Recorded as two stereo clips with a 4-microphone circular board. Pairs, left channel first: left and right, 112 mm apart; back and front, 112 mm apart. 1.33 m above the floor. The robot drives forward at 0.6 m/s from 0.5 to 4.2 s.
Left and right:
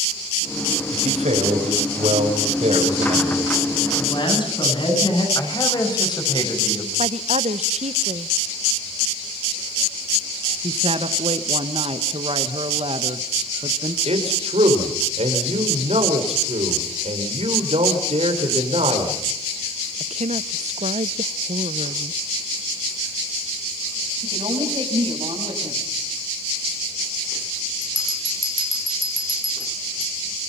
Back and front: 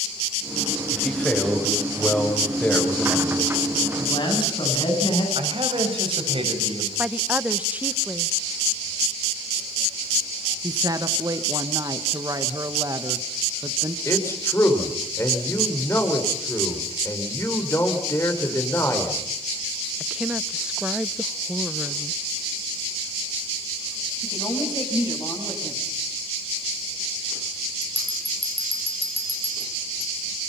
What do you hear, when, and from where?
0.9 s a man speaking: 100° right, 8 m; by 3.5 s 110° right, 8.5 m
4.0 s a man speaking: 135° left, 9.5 m
5.3 s a man speaking: 40° left, 6.5 m
7.0 s a woman speaking: 75° right, 1.0 m
10.6 s a woman speaking: 55° right, 1.4 m
14.1 s a man speaking: 115° right, 5 m
20.0 s a woman speaking: 85° right, 0.6 m
24.2 s a woman speaking: 135° right, 9.5 m
27.8 s a bell: 145° left, 7.5 m